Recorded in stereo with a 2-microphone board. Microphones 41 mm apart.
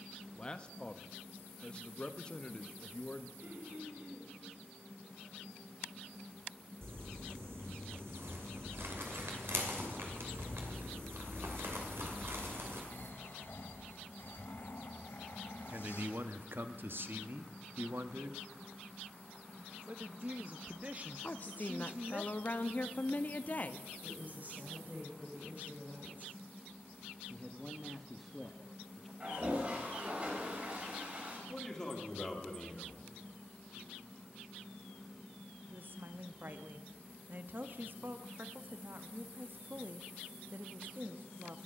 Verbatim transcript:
Last August, as the representative of your... Can anyone have come to see me, he wondered? But the deed is a tradition. I've seen that fellow around here for many a day. It was a sad day for the Israelites. He had one nasty slip. What are you talking about, Benito? He was smiling brightly, and until she spoke, Freckles did not realize fully that it was his love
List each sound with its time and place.
0.3 s a man speaking: 25° left (ahead or behind), 0.5 m
3.4 s throat clearing: 65° right (ahead or behind), 4.5 m
6.8 s crumpling: 70° right (ahead or behind), 2.5 m
12.9 s snoring: 65° left (ahead or behind), 1.4 m
15.7 s a man speaking: 55° right (ahead or behind), 0.7 m
19.9 s a man speaking: 30° right (ahead or behind), 0.6 m
21.2 s a woman speaking: 45° left (ahead or behind), 0.6 m
24.0 s a woman speaking: 40° right (ahead or behind), 3 m
27.3 s a man speaking: 5° left (ahead or behind), 0.7 m
29.2 s a toilet flushing: 35° right (ahead or behind), 5 m
31.5 s a man speaking: 15° left (ahead or behind), 2.0 m
35.7 s a woman speaking: 50° right (ahead or behind), 0.8 m